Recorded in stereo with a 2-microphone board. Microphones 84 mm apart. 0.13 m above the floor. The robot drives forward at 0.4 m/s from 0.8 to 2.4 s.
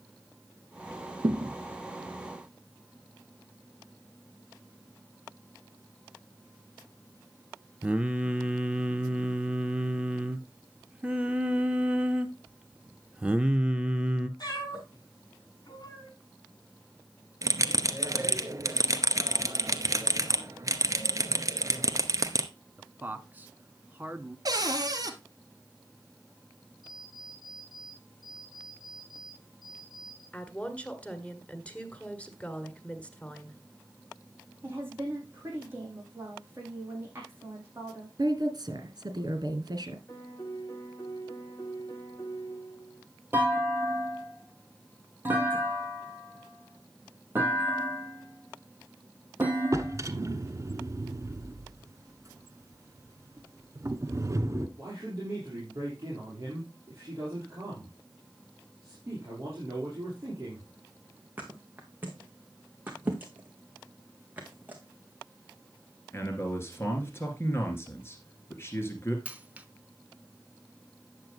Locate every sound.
1.2 s a thud: 50° right (ahead or behind), 1.7 m; by 1.5 s 45° right (ahead or behind), 1.8 m
7.8 s singing: 10° right (ahead or behind), 0.8 m
14.4 s a cat meowing: 50° left (ahead or behind), 4 m
17.4 s a bell: 40° right (ahead or behind), 1.0 m
22.8 s a man speaking: 20° right (ahead or behind), 1.1 m
24.4 s a cupboard door: 45° right (ahead or behind), 1.3 m
26.8 s an alarm clock: 55° right (ahead or behind), 6 m
30.3 s a woman speaking: 15° left (ahead or behind), 1.4 m
34.6 s a woman speaking: 25° right (ahead or behind), 6 m
38.2 s a woman speaking: 55° right (ahead or behind), 2.5 m
40.1 s a piano: 35° left (ahead or behind), 3 m
43.3 s a clunk: 25° right (ahead or behind), 3 m
49.7 s a drawer: 40° right (ahead or behind), 1.0 m
54.8 s a man speaking: 35° right (ahead or behind), 4.5 m
61.4 s a thud: 20° right (ahead or behind), 2 m
66.1 s a man speaking: 30° left (ahead or behind), 2 m
69.2 s a dropped coin: 20° right (ahead or behind), 0.7 m